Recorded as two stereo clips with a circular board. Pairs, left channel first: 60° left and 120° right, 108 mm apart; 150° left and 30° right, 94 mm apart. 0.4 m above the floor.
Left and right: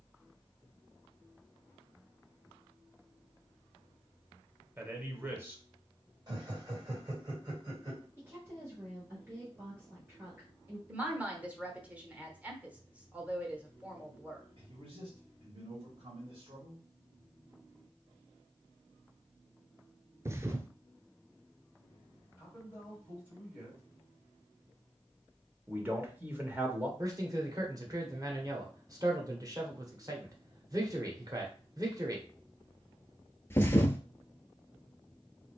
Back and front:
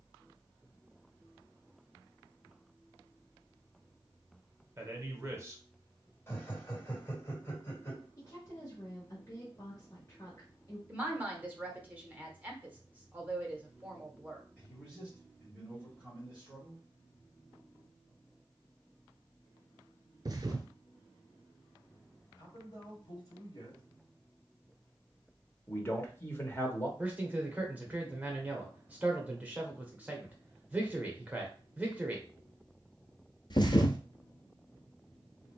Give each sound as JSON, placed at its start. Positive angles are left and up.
{"t": 4.8, "sound": "a man speaking", "azimuth_deg": -65, "distance_m": 1.1}
{"t": 6.3, "sound": "laughter", "azimuth_deg": -155, "distance_m": 2.0}
{"t": 8.2, "sound": "a woman speaking", "azimuth_deg": 180, "distance_m": 1.6}
{"t": 10.9, "sound": "a woman speaking", "azimuth_deg": -65, "distance_m": 0.9}
{"t": 14.6, "sound": "a man speaking", "azimuth_deg": -115, "distance_m": 1.5}
{"t": 20.2, "sound": "a thud", "azimuth_deg": -60, "distance_m": 0.5}
{"t": 22.4, "sound": "a man speaking", "azimuth_deg": 170, "distance_m": 2.0}
{"t": 25.7, "sound": "a man speaking", "azimuth_deg": -175, "distance_m": 1.0}
{"t": 27.0, "sound": "a man speaking", "azimuth_deg": -95, "distance_m": 1.0}
{"t": 33.5, "sound": "a thud", "azimuth_deg": 125, "distance_m": 0.6}